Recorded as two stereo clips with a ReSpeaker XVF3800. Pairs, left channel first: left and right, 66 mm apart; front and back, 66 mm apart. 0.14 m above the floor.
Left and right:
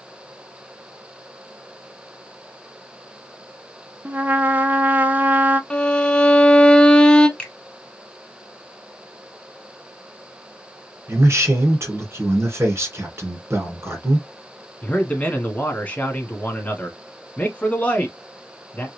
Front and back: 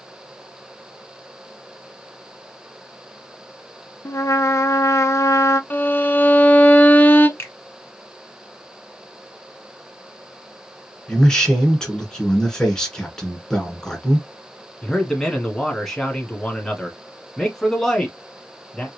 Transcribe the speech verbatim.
I'm ashamed to look you in the face, Captain Baumgarten. He heard the men in the water shouting to one another, "Make for the light!" That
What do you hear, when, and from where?
4.0 s a trumpet: 30° right, 0.6 m
5.7 s a violin: 30° left, 0.5 m
7.4 s a finger snap: 30° left, 1.2 m
11.1 s a man speaking: 75° right, 1.5 m
14.8 s a man speaking: 75° left, 1.2 m